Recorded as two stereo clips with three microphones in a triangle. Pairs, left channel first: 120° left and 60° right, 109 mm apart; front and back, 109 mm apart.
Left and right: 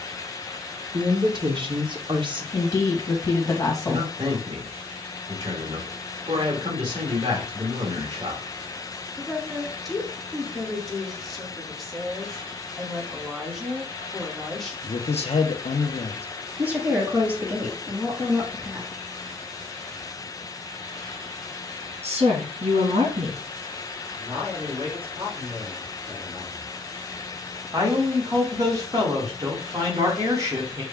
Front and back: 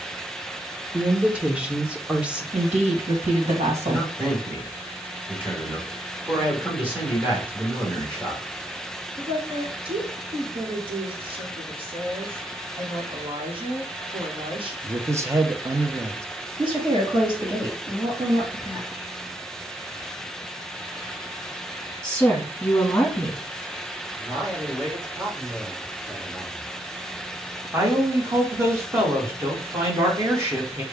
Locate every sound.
0.9 s a woman speaking: 100° right, 1.0 m
2.5 s a woman speaking: straight behind, 1.4 m
3.9 s a man speaking: 105° right, 1.6 m
9.2 s a woman speaking: 150° right, 1.3 m
14.8 s a man speaking: 115° left, 0.8 m
16.6 s a woman speaking: 135° right, 2 m
22.0 s a woman speaking: 80° right, 1.6 m
24.2 s a man speaking: 95° right, 3.5 m
27.7 s a man speaking: 115° right, 1.7 m